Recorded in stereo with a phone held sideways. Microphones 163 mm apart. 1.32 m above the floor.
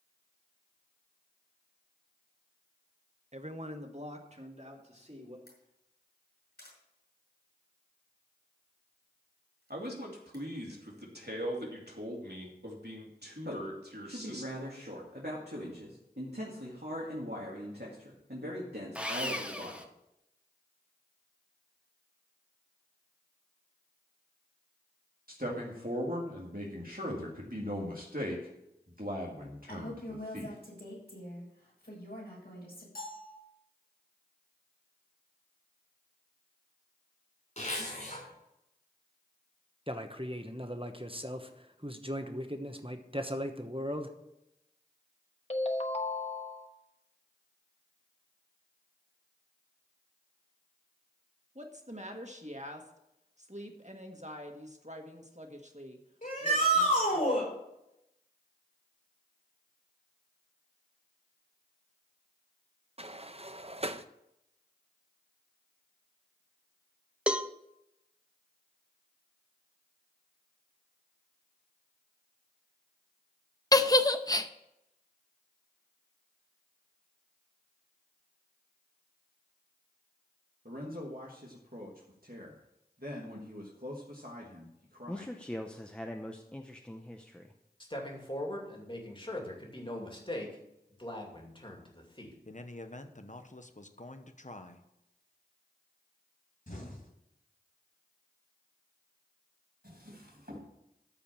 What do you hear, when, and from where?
3.3 s a man speaking: 40° right (ahead or behind), 0.7 m
5.5 s a camera shutter: 80° left, 5.5 m
9.7 s a man speaking: 85° right, 3 m
13.4 s a man speaking: 80° right, 2 m
18.9 s sawing: 5° right (ahead or behind), 1.0 m
25.3 s a man speaking: 60° right (ahead or behind), 1.7 m
29.7 s a woman speaking: 70° left (ahead or behind), 7 m
33.0 s a bell: 70° left (ahead or behind), 5.5 m
37.6 s a zipper: 50° left (ahead or behind), 6 m
39.9 s a man speaking: 35° right (ahead or behind), 1.1 m
45.5 s a ringtone: 40° left (ahead or behind), 1.0 m
51.5 s a woman speaking: 45° right (ahead or behind), 1.6 m
56.2 s a shout: 55° left (ahead or behind), 6 m
63.0 s a sliding door: 40° right (ahead or behind), 0.5 m
67.3 s a cowbell: 5° right (ahead or behind), 0.6 m
73.7 s a giggle: 25° left (ahead or behind), 0.6 m
80.7 s a man speaking: 65° right (ahead or behind), 1.5 m
85.1 s a man speaking: 5° left (ahead or behind), 0.7 m
87.8 s a man speaking: 30° left (ahead or behind), 2.5 m
92.5 s a man speaking: 50° left (ahead or behind), 1.0 m
96.7 s an explosion: 55° left (ahead or behind), 2.5 m
99.8 s a drawer: 75° right (ahead or behind), 3 m